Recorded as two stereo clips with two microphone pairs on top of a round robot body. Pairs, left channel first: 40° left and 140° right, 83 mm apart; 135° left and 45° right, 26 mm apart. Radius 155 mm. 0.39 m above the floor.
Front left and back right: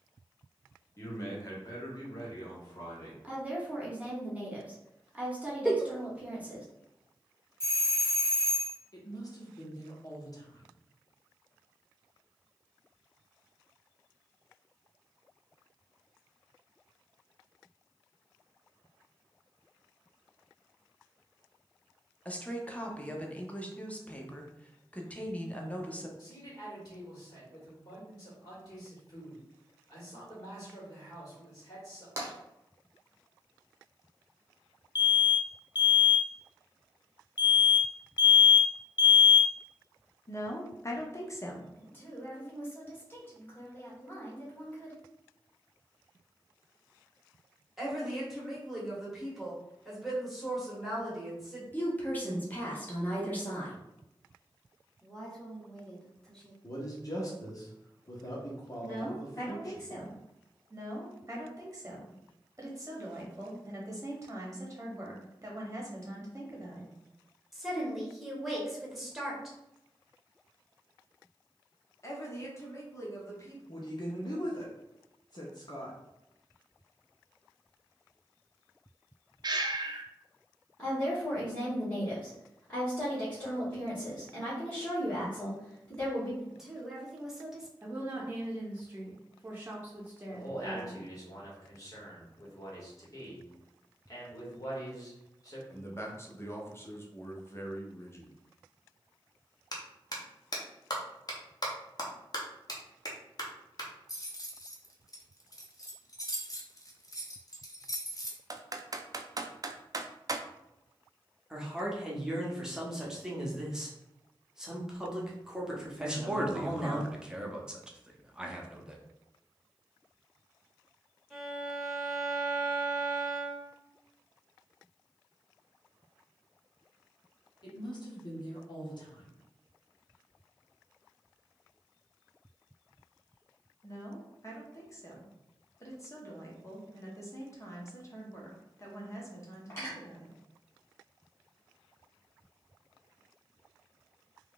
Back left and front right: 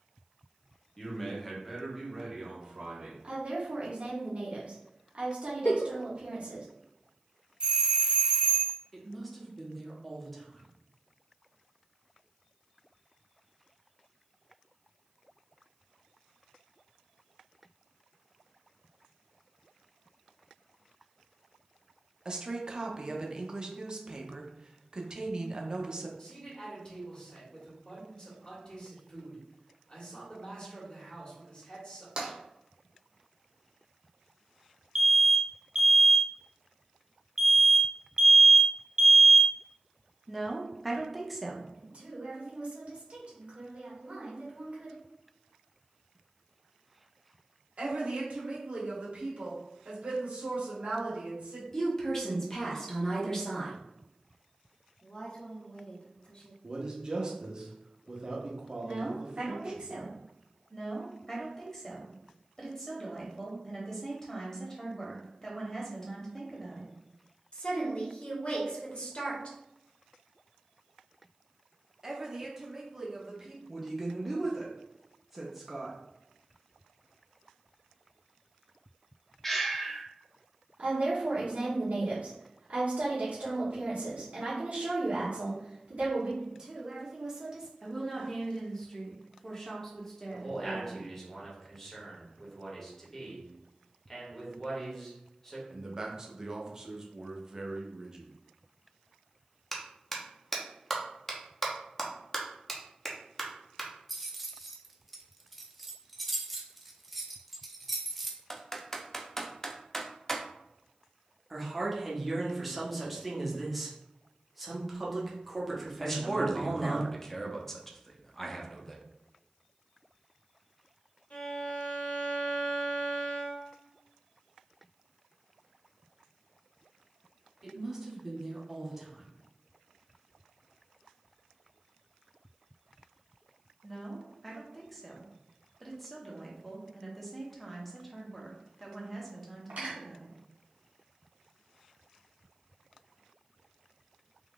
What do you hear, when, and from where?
1.0 s a man speaking: 90° left, 1.3 m; by 3.1 s straight ahead, 1.6 m
3.2 s a woman speaking: 80° right, 1.2 m
5.7 s a giggle: 135° left, 0.5 m
7.6 s a doorbell: 15° right, 1.4 m
8.9 s a woman speaking: 55° left, 1.2 m
22.2 s a woman speaking: 40° right, 0.8 m
26.2 s a man speaking: 85° left, 1.7 m
32.2 s tapping: 95° right, 1.3 m
35.0 s an alarm: 20° left, 0.7 m
40.3 s a woman speaking: 55° left, 0.8 m
41.8 s a woman speaking: 30° right, 1.8 m
47.8 s a woman speaking: 60° right, 2.0 m
51.7 s a woman speaking: 115° left, 1.3 m
55.0 s a woman speaking: 135° left, 1.0 m
56.6 s a man speaking: 5° left, 0.9 m
58.8 s a woman speaking: 15° right, 1.3 m
60.7 s a woman speaking: 170° right, 1.1 m
67.5 s a woman speaking: 145° left, 1.5 m
72.0 s a woman speaking: 10° left, 1.3 m
73.7 s a woman speaking: 45° left, 0.9 m
79.4 s breathing: 145° right, 0.6 m
80.8 s a woman speaking: 35° right, 1.5 m
86.4 s a woman speaking: 90° right, 1.4 m
87.8 s a woman speaking: 170° right, 1.0 m
90.3 s a man speaking: 70° left, 1.7 m
95.7 s a man speaking: 5° right, 0.9 m
99.7 s a clap: 60° left, 1.1 m
104.1 s keys jangling: 55° left, 0.9 m
108.5 s typing on a keyboard: 155° right, 0.5 m
111.5 s a man speaking: 150° right, 1.2 m
116.0 s a man speaking: 175° right, 0.9 m
121.3 s a violin: 135° left, 1.6 m
127.6 s a woman speaking: 30° left, 1.5 m
133.8 s a woman speaking: 65° left, 1.2 m
139.7 s cutlery clinking: 20° right, 1.5 m